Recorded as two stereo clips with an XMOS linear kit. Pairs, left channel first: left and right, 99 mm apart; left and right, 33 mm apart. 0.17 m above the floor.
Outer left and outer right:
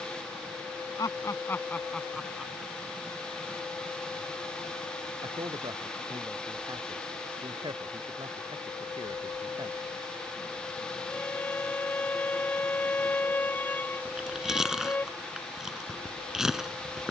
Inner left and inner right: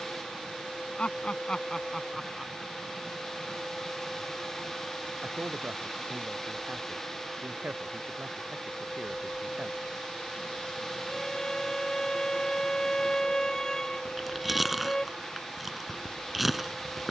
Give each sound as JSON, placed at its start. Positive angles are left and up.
{"t": 1.0, "sound": "laughter", "side_deg": 40}
{"t": 5.2, "sound": "a man speaking", "side_deg": -50}
{"t": 11.1, "sound": "a violin", "side_deg": 20}
{"t": 14.1, "sound": "chewing", "side_deg": -5}